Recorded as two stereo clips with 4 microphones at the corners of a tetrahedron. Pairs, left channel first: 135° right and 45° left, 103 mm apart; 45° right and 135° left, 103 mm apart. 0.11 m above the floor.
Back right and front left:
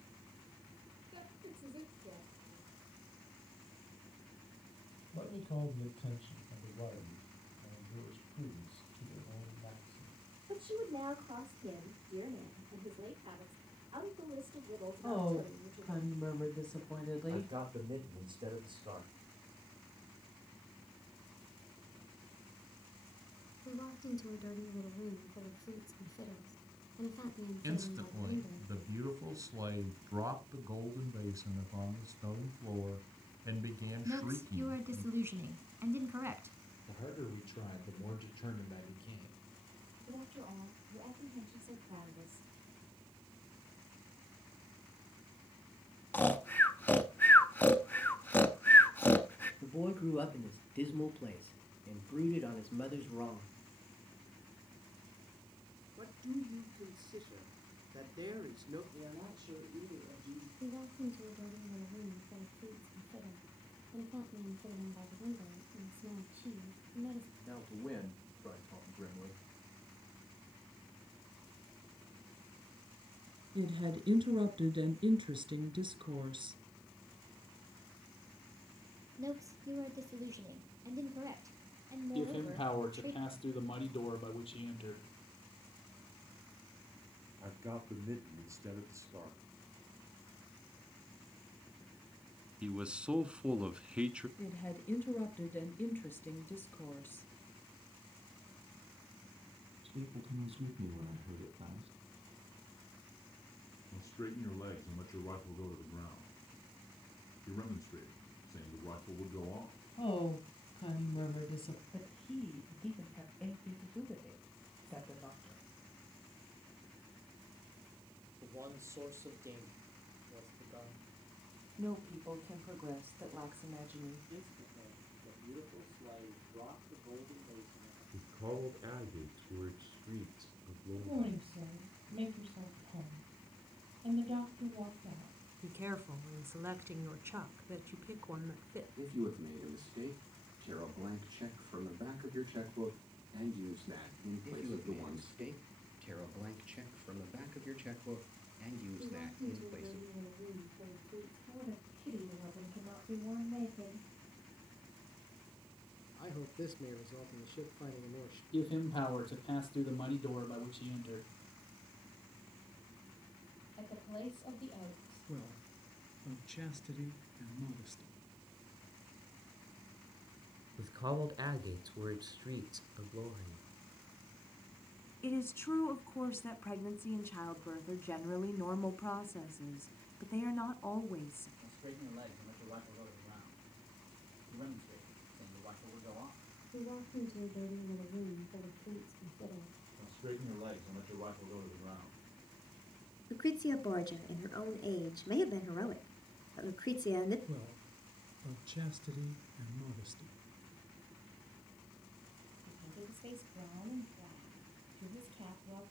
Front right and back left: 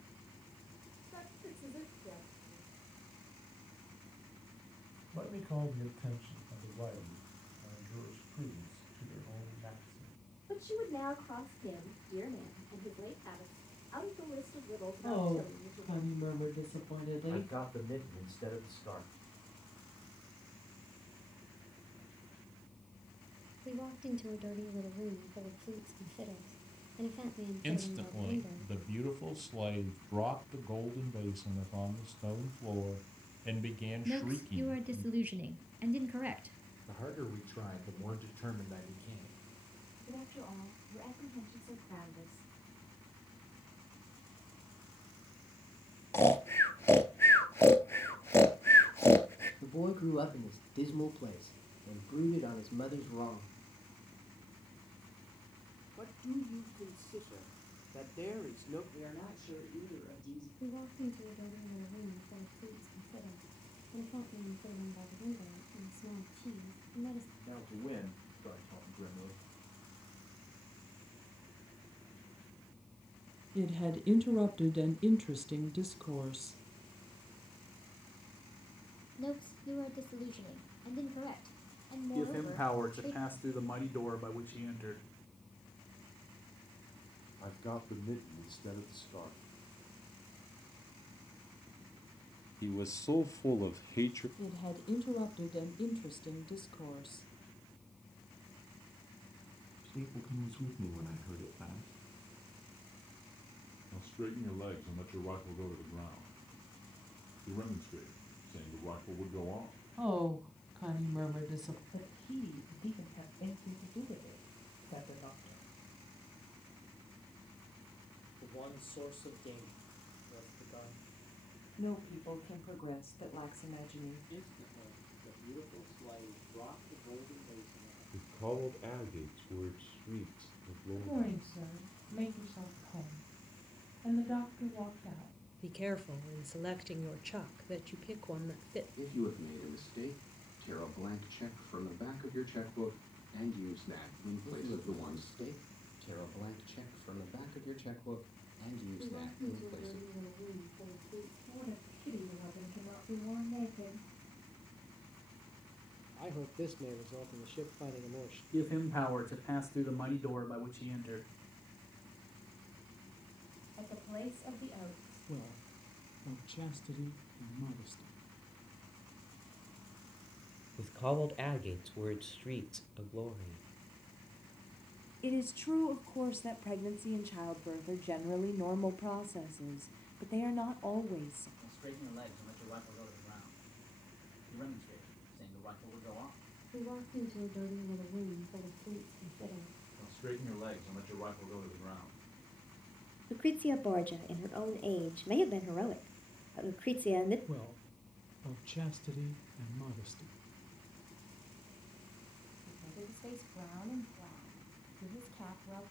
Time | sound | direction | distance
1.1 | a woman speaking | 20° left | 3 m
5.1 | a man speaking | 135° right | 5.5 m
10.5 | a woman speaking | 10° left | 8.5 m
15.0 | a woman speaking | 55° right | 6 m
17.3 | a man speaking | 5° left | 9.5 m
23.6 | a woman speaking | 145° right | 1.5 m
27.6 | a man speaking | 45° left | 2.0 m
34.0 | a woman speaking | 80° left | 1.4 m
36.9 | a man speaking | 115° right | 3.5 m
40.1 | a woman speaking | 15° left | 8 m
46.1 | snoring | 80° right | 1.0 m
49.6 | a man speaking | 65° right | 3.5 m
56.0 | a man speaking | 20° left | 2.0 m
58.9 | a woman speaking | straight ahead | 5 m
60.6 | a woman speaking | 30° right | 5 m
67.4 | a man speaking | 55° right | 6.5 m
73.5 | a woman speaking | 50° left | 2.5 m
79.2 | a woman speaking | 10° right | 3 m
82.1 | a man speaking | 115° right | 3.5 m
87.4 | a man speaking | 10° right | 3.5 m
92.6 | a man speaking | 30° right | 1.2 m
94.4 | a woman speaking | 70° right | 3 m
99.8 | a man speaking | 35° left | 4.5 m
103.9 | a man speaking | 100° right | 2 m
110.0 | a woman speaking | 140° right | 3.5 m
111.9 | a man speaking | 55° right | 3.5 m
118.4 | a man speaking | 15° right | 3.5 m
121.8 | a woman speaking | 30° right | 5.5 m
124.3 | a man speaking | straight ahead | 9 m
128.1 | a man speaking | 25° left | 1.7 m
130.9 | a woman speaking | 30° left | 4 m
135.6 | a woman speaking | 45° left | 1.2 m
139.0 | a man speaking | straight ahead | 9.5 m
144.4 | a man speaking | 35° right | 3 m
149.0 | a woman speaking | 10° left | 8 m
151.5 | a woman speaking | 35° right | 5.5 m
156.2 | a man speaking | 120° right | 1.6 m
158.5 | a man speaking | 105° right | 5.5 m
163.8 | a woman speaking | 105° right | 7 m
165.3 | a man speaking | 50° right | 2 m
170.8 | a man speaking | 40° left | 1.6 m
175.2 | a woman speaking | 90° right | 1.4 m
181.6 | a man speaking | 15° left | 9 m
186.7 | a woman speaking | 120° right | 4.5 m
190.0 | a man speaking | 20° left | 6 m
193.3 | a woman speaking | 110° right | 1.7 m
197.5 | a man speaking | 30° left | 2 m
202.7 | a woman speaking | 30° left | 3.5 m